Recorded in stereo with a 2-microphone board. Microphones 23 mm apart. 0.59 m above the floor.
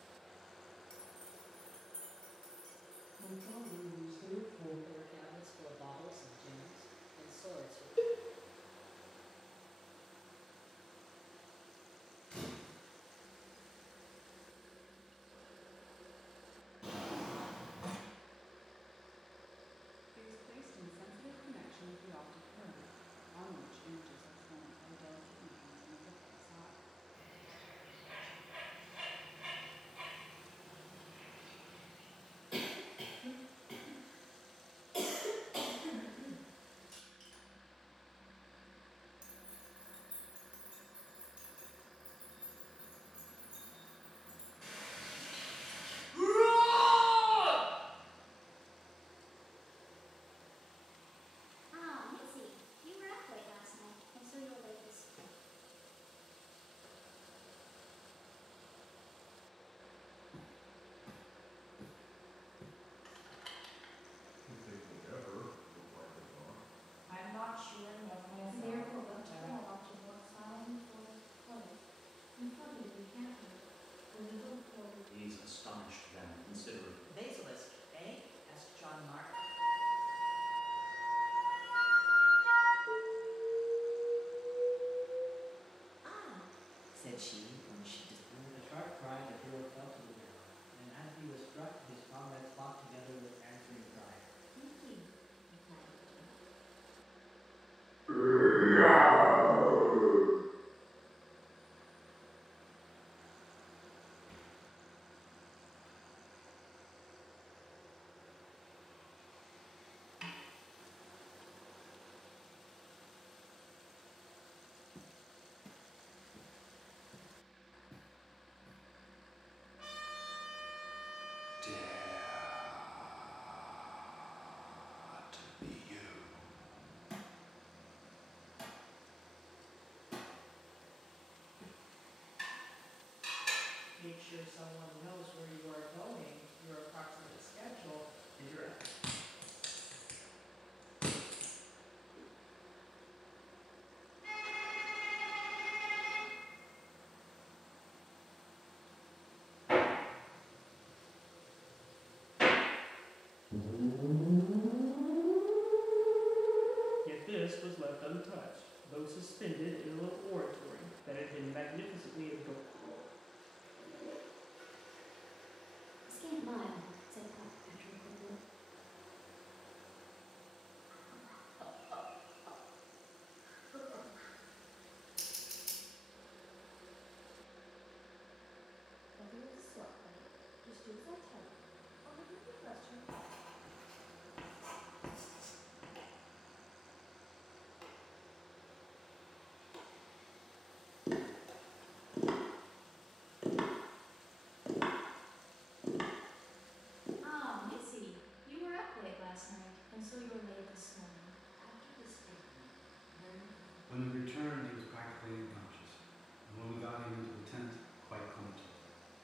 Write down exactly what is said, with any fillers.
My father was there for there were cabinets full of bottles and gins and swords. It is placed in sensitive connection with the optic nerve, on which images are formed by delicate mechanism of the false eye. He's astonished them considerably. Basilisk, eh? asked John Mark. Ah, said she when she just with a sharp cry, the hero fell to the ground, and as he was struck, his comrades flocked together with answering cry. Thank you, replied Make sure someone knows where you are going, your approximate schedule, and your Yet this was left untouched, though suspended in a little oratory that had been magnificently adorned. Scant mile, said Puck after a quick look. Nothing with the swap, buddy. Just do as I tell you. I'll give you a question. When we returned, he was practically unconscious, and when we got him into the tent, quite comatose.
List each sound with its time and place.
0.9 s keys jangling: 45° left (ahead or behind), 0.7 m; by 3.8 s 25° left (ahead or behind), 2 m
3.2 s a woman speaking: 40° left (ahead or behind), 1.2 m
4.8 s a man speaking: 35° right (ahead or behind), 0.7 m
8.0 s a cowbell: 55° left (ahead or behind), 0.7 m
12.3 s a camera shutter: 40° left (ahead or behind), 1.1 m
16.8 s a drawer: 25° right (ahead or behind), 1.3 m
20.2 s a woman speaking: 30° right (ahead or behind), 0.7 m
27.1 s a bird: 40° right (ahead or behind), 1.4 m
32.5 s a cough: 10° left (ahead or behind), 1.9 m
36.9 s crushing: 15° left (ahead or behind), 1.2 m
39.2 s keys jangling: 50° right (ahead or behind), 0.9 m
44.6 s a running tap: 20° left (ahead or behind), 1.7 m
46.1 s a shout: 5° right (ahead or behind), 1.8 m
51.7 s a woman speaking: 40° right (ahead or behind), 0.8 m
55.2 s a snare drum: 55° right (ahead or behind), 0.6 m
60.3 s footsteps: 30° left (ahead or behind), 1.9 m; by 62.7 s 20° right (ahead or behind), 0.9 m
63.0 s typing on a keyboard: 15° left (ahead or behind), 0.5 m
64.5 s a man speaking: 5° right (ahead or behind), 1.6 m
67.1 s a woman speaking: 35° left (ahead or behind), 1.5 m
68.5 s a woman speaking: 25° left (ahead or behind), 1.3 m
75.1 s a man speaking: 25° left (ahead or behind), 1.0 m
77.1 s a man speaking: 15° right (ahead or behind), 1.0 m
79.3 s a flute: 45° left (ahead or behind), 0.7 m
82.9 s an alarm: 10° right (ahead or behind), 1.7 m
86.0 s a man speaking: 20° left (ahead or behind), 0.6 m
88.3 s a man speaking: 10° right (ahead or behind), 1.0 m
94.5 s a woman speaking: 20° left (ahead or behind), 0.8 m
98.1 s a scream: 15° right (ahead or behind), 1.9 m
104.3 s a sliding door: 5° left (ahead or behind), 1.2 m
110.2 s a snare drum: 10° right (ahead or behind), 1.0 m
115.0 s footsteps: 10° left (ahead or behind), 0.6 m; by 118.8 s 15° left (ahead or behind), 2 m
119.8 s a trumpet: 30° right (ahead or behind), 1.0 m
121.6 s whispering: 5° right (ahead or behind), 0.8 m
127.1 s a thud: 15° left (ahead or behind), 1.7 m
132.4 s dishes clattering: 20° left (ahead or behind), 1.3 m
134.0 s a woman speaking: 30° left (ahead or behind), 1.5 m
138.8 s chewing: 60° left (ahead or behind), 0.8 m
142.2 s a whoosh: 35° right (ahead or behind), 0.8 m
144.2 s a violin: 30° left (ahead or behind), 1.8 m
149.7 s hammering: 25° left (ahead or behind), 1.9 m
153.5 s a whoosh: 5° left (ahead or behind), 2.0 m
157.1 s a man speaking: 20° right (ahead or behind), 0.6 m
162.6 s a toilet flushing: 15° left (ahead or behind), 1.2 m
166.1 s a woman speaking: 30° right (ahead or behind), 0.8 m
170.9 s laughter: 40° right (ahead or behind), 0.9 m
175.2 s scissors: 5° right (ahead or behind), 1.1 m
179.2 s a woman speaking: 5° left (ahead or behind), 1.9 m
183.1 s writing: 35° left (ahead or behind), 0.7 m
185.9 s chopping: 25° left (ahead or behind), 1.2 m
191.1 s tapping: 10° right (ahead or behind), 0.5 m
197.2 s a woman speaking: 15° right (ahead or behind), 1.3 m
201.6 s a woman speaking: 30° left (ahead or behind), 1.2 m
203.9 s a man speaking: 25° right (ahead or behind), 1.5 m